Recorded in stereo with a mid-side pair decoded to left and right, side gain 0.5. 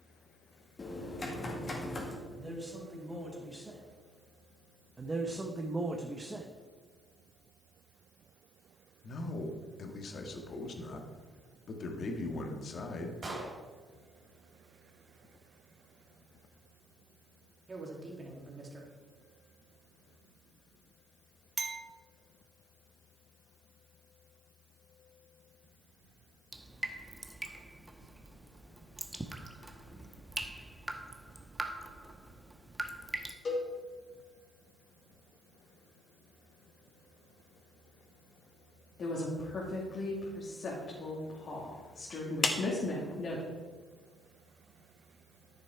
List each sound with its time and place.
0.8 s typing on a keyboard: 35° left, 2 m
2.3 s a man speaking: 5° right, 4.5 m
5.0 s a man speaking: 20° right, 1.0 m
9.0 s a man speaking: 45° left, 1.7 m
13.2 s an explosion: 30° right, 3.5 m
17.7 s a man speaking: 30° right, 2.5 m
21.6 s a clink: 35° right, 1.0 m
26.5 s dripping: 10° right, 1.0 m
33.5 s a cowbell: 40° left, 2.5 m
39.0 s a woman speaking: 45° left, 2 m
42.4 s a clap: 35° left, 1.2 m